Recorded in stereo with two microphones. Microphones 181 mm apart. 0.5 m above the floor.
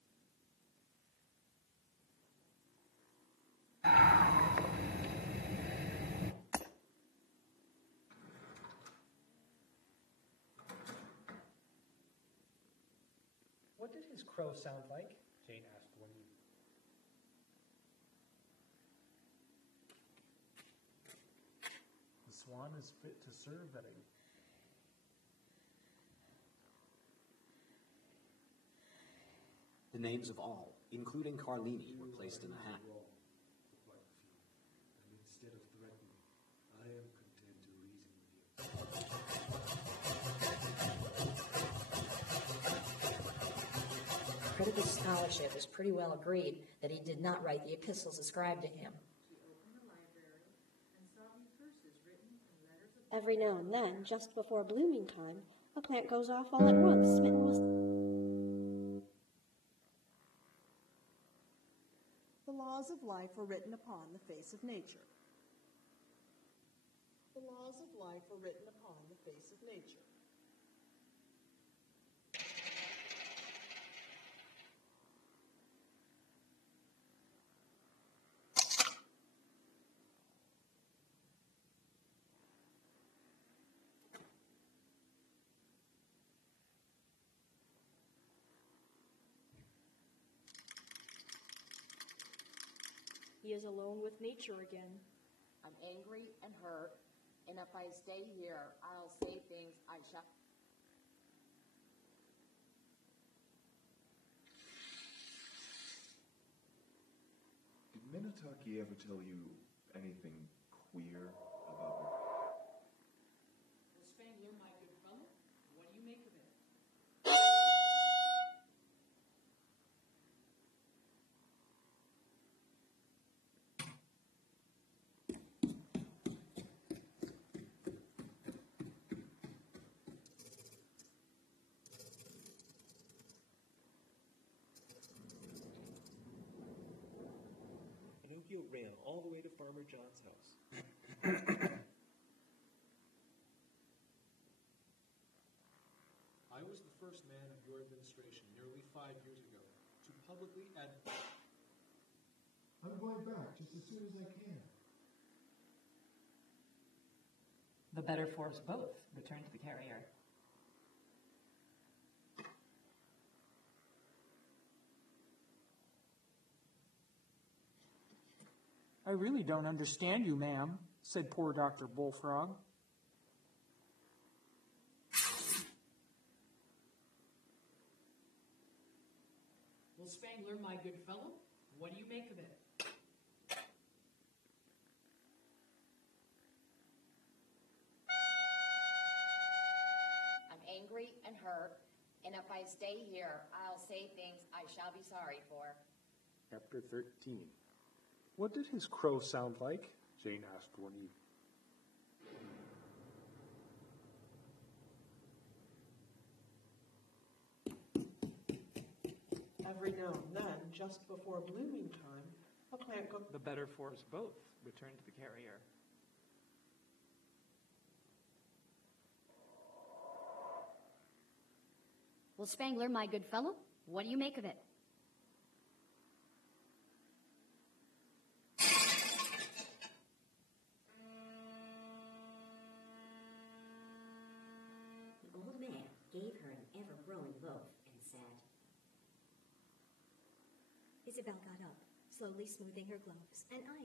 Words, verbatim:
What did his crow sound like? Jane asked one evening. The swan is fit to serve at a The names of all, including Carlini, were placed in the hat. And instead of threatening, I am content to reason with you. Critical scholarship is pretty well agreed that he did not write the epistles ascribed to him. Every now and then, just before blooming time, a plant goes off all at once, smitten with The laws of life are written upon the face of nature. The laws of life are written upon the face of nature. He is alone with nature again. I'm angry and hurt, and if I stay here, I'll say things I shall. Did Minotaki ever tell you anything queer about her? Well, Spangler, my good fellow, what do you make of it? Pinocchio ran all the way to Farmer John's house. I was the first man of your administration nearly five years ago to publicly advocate. I'm going back just as soon as I can. The better for us both. Return to the carrier. I really don't understand you, ma'am, said poor Doctor Bullfrog. Well, Spangler, my good fellow, what do you make of it? I'm angry and hurt, and if I stay here, I'll say things I shall be sorry for. Chapter thirteen. What did his crow sound like? Jane asked one evening. Every now and then, just before blooming time, a plant goes... The better for us both. Return to the carrier. Well, Spangler, my good fellow, what do you make of it? The old man gave her an ever-growing loaf and said, Isabel got up, slowly smoothing her gloves, and I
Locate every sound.
3.8 s a scream: 60° right (ahead or behind), 1.4 m
6.5 s breaking glass: 15° right (ahead or behind), 1.3 m
8.1 s a drawer: 85° left, 3 m
13.8 s a man speaking: 45° left (ahead or behind), 3 m
19.9 s footsteps: 55° left (ahead or behind), 3 m; by 21.8 s 80° left, 3.5 m
22.3 s a man speaking: 15° left (ahead or behind), 1.5 m
24.1 s whispering: 55° left (ahead or behind), 7.5 m
29.9 s a man speaking: 25° left (ahead or behind), 1.2 m
31.8 s a man speaking: 70° left (ahead or behind), 5.5 m
38.6 s sawing: 50° left (ahead or behind), 4.5 m
44.5 s a woman speaking: 65° left (ahead or behind), 1.7 m
49.2 s a woman speaking: 70° left (ahead or behind), 8 m
53.1 s a woman speaking: 35° right (ahead or behind), 0.8 m
56.6 s a guitar: 55° right (ahead or behind), 0.8 m
62.5 s a woman speaking: 15° right (ahead or behind), 0.8 m
67.3 s a woman speaking: 25° left (ahead or behind), 1.7 m
72.3 s a rattle: 50° left (ahead or behind), 9.5 m
78.6 s tape being pulled: centre (ahead or behind), 1.3 m
84.0 s a splash: 55° left (ahead or behind), 3 m
89.5 s ticking: 55° left (ahead or behind), 1.7 m
93.4 s a woman speaking: 50° left (ahead or behind), 1.1 m
95.6 s a woman speaking: 20° left (ahead or behind), 1.0 m
99.2 s dishes clattering: 15° right (ahead or behind), 1.0 m
104.5 s tearing paper: 80° left, 6.5 m
107.9 s a man speaking: 70° left (ahead or behind), 5.5 m
111.1 s a whoosh: 65° left (ahead or behind), 8 m
113.9 s a woman speaking: 65° left (ahead or behind), 3.5 m
117.2 s a violin: 25° left (ahead or behind), 1.0 m
123.8 s tapping: 50° left (ahead or behind), 4.5 m
125.3 s running footsteps: 45° right (ahead or behind), 1.0 m; by 130.2 s 80° left, 4.5 m
130.2 s a camera shutter: 50° left (ahead or behind), 5 m
135.1 s snoring: 75° left (ahead or behind), 9.5 m
138.2 s a man speaking: 45° right (ahead or behind), 0.9 m
140.7 s throat clearing: 25° right (ahead or behind), 1.3 m
146.5 s a man speaking: 40° left (ahead or behind), 3 m
151.1 s a gunshot: 35° left (ahead or behind), 0.9 m
152.8 s a man speaking: 45° left (ahead or behind), 5 m
157.9 s a woman speaking: 25° left (ahead or behind), 3 m
162.4 s chopping: 40° left (ahead or behind), 9 m
169.1 s a woman speaking: 25° right (ahead or behind), 0.7 m
175.1 s tearing paper: 25° left (ahead or behind), 2.5 m
180.0 s a woman speaking: 45° left (ahead or behind), 5 m
182.8 s a clap: 50° left (ahead or behind), 9 m
188.1 s a trumpet: 70° left (ahead or behind), 0.6 m
190.5 s a woman speaking: 50° left (ahead or behind), 2.5 m
196.5 s a man speaking: 15° left (ahead or behind), 0.7 m
198.4 s a man speaking: 20° left (ahead or behind), 0.7 m
202.2 s an explosion: 75° left (ahead or behind), 4.5 m
207.7 s running footsteps: 5° left (ahead or behind), 0.7 m; by 210.5 s 35° left (ahead or behind), 1.4 m
209.6 s a woman speaking: 45° left (ahead or behind), 3.5 m
213.3 s a woman speaking: 5° left (ahead or behind), 0.8 m
219.3 s a whoosh: 45° left (ahead or behind), 5 m
222.4 s a woman speaking: 10° right (ahead or behind), 0.7 m
228.6 s breaking glass: 50° left (ahead or behind), 1.7 m
230.9 s a violin: 80° left, 5.5 m
235.2 s a woman speaking: 55° left (ahead or behind), 6 m
241.1 s a woman speaking: 55° left (ahead or behind), 1.5 m